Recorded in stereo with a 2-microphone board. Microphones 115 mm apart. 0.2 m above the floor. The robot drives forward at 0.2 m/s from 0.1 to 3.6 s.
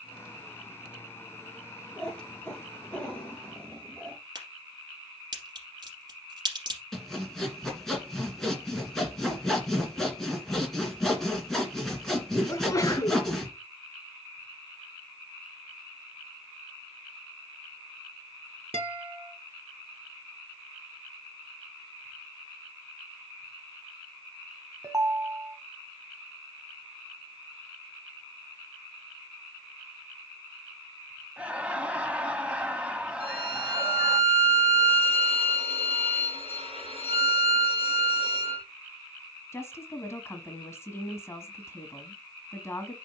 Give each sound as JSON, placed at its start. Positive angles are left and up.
{"t": 2.0, "sound": "a cat meowing", "side_deg": 5, "distance_m": 3.0}
{"t": 4.3, "sound": "a crack", "side_deg": -40, "distance_m": 3.0}
{"t": 6.9, "sound": "sawing", "side_deg": 5, "distance_m": 2.0}
{"t": 12.5, "sound": "a sneeze", "side_deg": 30, "distance_m": 1.6}
{"t": 18.7, "sound": "a guitar", "side_deg": -70, "distance_m": 0.8}
{"t": 24.8, "sound": "a ringtone", "side_deg": -30, "distance_m": 0.8}
{"t": 31.4, "sound": "laughter", "side_deg": -10, "distance_m": 1.0}
{"t": 33.2, "sound": "a violin", "side_deg": -60, "distance_m": 2.5}
{"t": 39.5, "sound": "a woman speaking", "side_deg": 25, "distance_m": 1.3}